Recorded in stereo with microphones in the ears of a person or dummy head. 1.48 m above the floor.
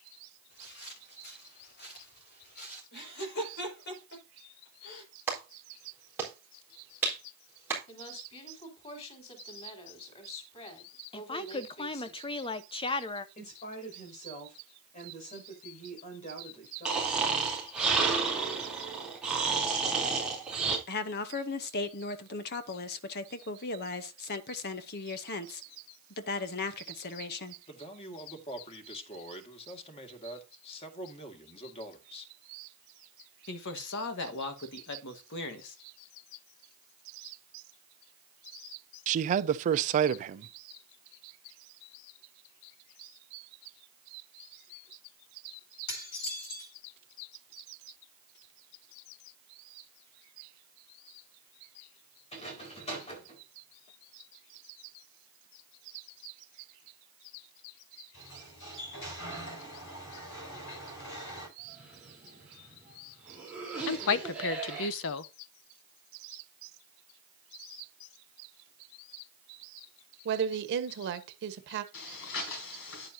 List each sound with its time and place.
0.5 s footsteps: 60° left (ahead or behind), 8 m; by 2.8 s 50° left (ahead or behind), 8 m
2.9 s laughter: 65° left (ahead or behind), 5.5 m
5.3 s a clap: 10° right (ahead or behind), 4 m
7.9 s a woman speaking: 35° left (ahead or behind), 4.5 m
11.1 s a woman speaking: 30° left (ahead or behind), 0.7 m
13.3 s a woman speaking: 40° left (ahead or behind), 6 m
16.9 s snoring: centre (ahead or behind), 3 m
20.9 s a woman speaking: 55° left (ahead or behind), 0.9 m
27.7 s a man speaking: 30° left (ahead or behind), 2 m
33.5 s a man speaking: 65° left (ahead or behind), 1.5 m
39.1 s a man speaking: 45° right (ahead or behind), 0.7 m
45.9 s dishes clattering: 75° left (ahead or behind), 9 m
52.3 s a rattle: 35° left (ahead or behind), 4.5 m
58.1 s a sliding door: 75° left (ahead or behind), 9 m
61.6 s a cough: 5° right (ahead or behind), 3.5 m
63.9 s a woman speaking: 60° left (ahead or behind), 0.7 m
70.2 s a woman speaking: 65° right (ahead or behind), 1.2 m
71.9 s breathing: 70° left (ahead or behind), 4 m